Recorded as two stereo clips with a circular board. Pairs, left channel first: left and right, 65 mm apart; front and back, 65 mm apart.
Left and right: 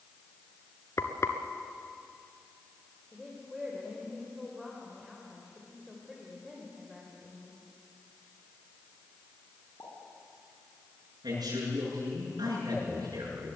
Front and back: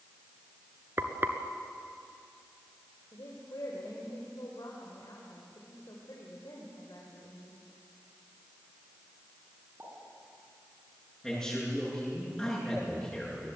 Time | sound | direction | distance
1.0 | frying | 130° left | 1.5 m
3.1 | a woman speaking | straight ahead | 3 m
9.8 | a pop | 125° left | 5 m
11.2 | a man speaking | 85° right | 9.5 m